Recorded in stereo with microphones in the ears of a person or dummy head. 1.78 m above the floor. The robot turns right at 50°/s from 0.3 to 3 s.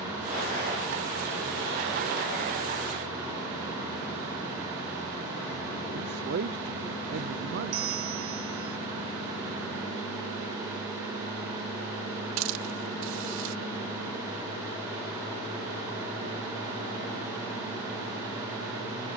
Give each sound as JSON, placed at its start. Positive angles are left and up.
{"t": 5.9, "sound": "a man speaking", "side_deg": -65}
{"t": 7.7, "sound": "a bell", "side_deg": -50}
{"t": 12.4, "sound": "a hiss", "side_deg": -75}